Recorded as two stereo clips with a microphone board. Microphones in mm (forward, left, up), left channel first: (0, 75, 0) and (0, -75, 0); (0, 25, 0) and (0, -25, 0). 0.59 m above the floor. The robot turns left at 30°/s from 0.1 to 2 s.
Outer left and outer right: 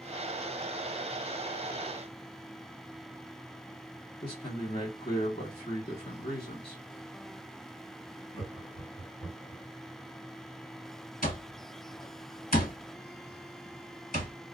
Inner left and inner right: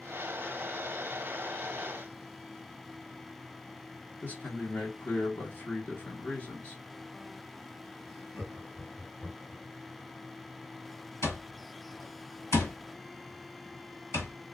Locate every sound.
4.2 s a man speaking: 40° left (ahead or behind), 1.2 m
8.3 s laughter: 50° left (ahead or behind), 1.8 m
11.2 s an alarm clock: 75° left (ahead or behind), 1.7 m